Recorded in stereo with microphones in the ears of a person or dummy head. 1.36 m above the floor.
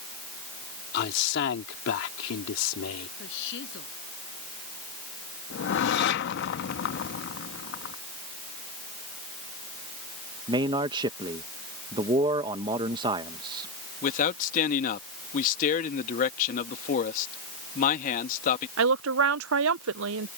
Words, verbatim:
I sank back in dismay. A shizzle. Maynard Shipley, The War on Modern Science. Without standing up, we stared in the direction of the forest, my hand stopping. I looked around triumphantly and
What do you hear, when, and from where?
0.9 s a man speaking: 60° left (ahead or behind); by 3.1 s 80° left
3.2 s a woman speaking: 70° left (ahead or behind)
5.5 s a whoosh: 60° left (ahead or behind)
10.5 s a man speaking: 25° right (ahead or behind)
14.0 s a man speaking: 50° left (ahead or behind)
18.8 s a woman speaking: 70° right (ahead or behind)